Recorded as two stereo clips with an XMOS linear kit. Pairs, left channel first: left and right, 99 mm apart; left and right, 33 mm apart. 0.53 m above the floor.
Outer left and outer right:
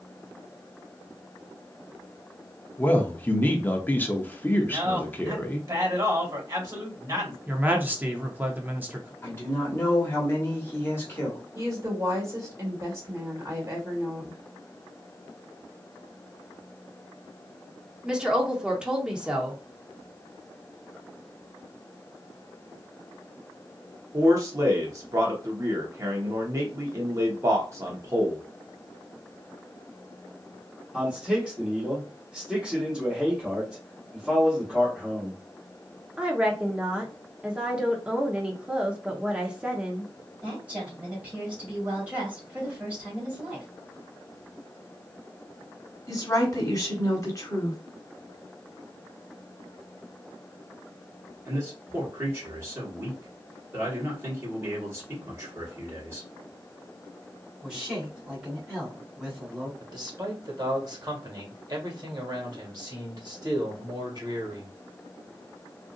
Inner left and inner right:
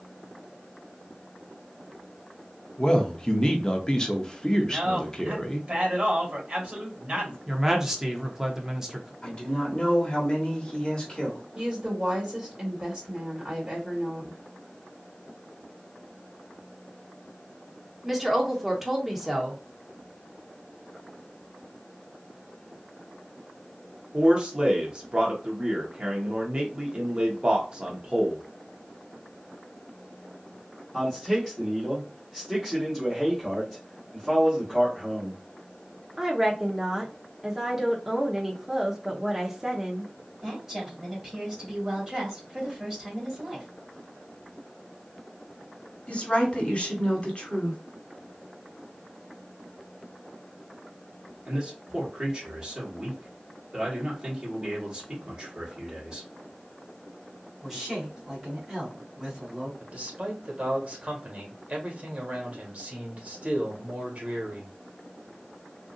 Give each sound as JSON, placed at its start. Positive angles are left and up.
{"t": 2.8, "sound": "a man speaking", "side_deg": 20, "distance_m": 0.6}
{"t": 4.7, "sound": "a man speaking", "side_deg": -35, "distance_m": 2.0}
{"t": 7.5, "sound": "a man speaking", "side_deg": -20, "distance_m": 0.7}
{"t": 9.2, "sound": "a man speaking", "side_deg": 25, "distance_m": 1.4}
{"t": 11.6, "sound": "a woman speaking", "side_deg": -35, "distance_m": 2.5}
{"t": 18.0, "sound": "a woman speaking", "side_deg": -10, "distance_m": 1.0}
{"t": 24.1, "sound": "a man speaking", "side_deg": -35, "distance_m": 0.8}
{"t": 30.9, "sound": "a man speaking", "side_deg": -10, "distance_m": 1.4}
{"t": 36.2, "sound": "a woman speaking", "side_deg": -10, "distance_m": 0.6}
{"t": 40.4, "sound": "a woman speaking", "side_deg": -15, "distance_m": 2.5}
{"t": 46.1, "sound": "a woman speaking", "side_deg": 40, "distance_m": 1.6}
{"t": 51.5, "sound": "a man speaking", "side_deg": -30, "distance_m": 1.5}
{"t": 57.6, "sound": "a man speaking", "side_deg": -10, "distance_m": 1.9}
{"t": 59.8, "sound": "a man speaking", "side_deg": -50, "distance_m": 1.5}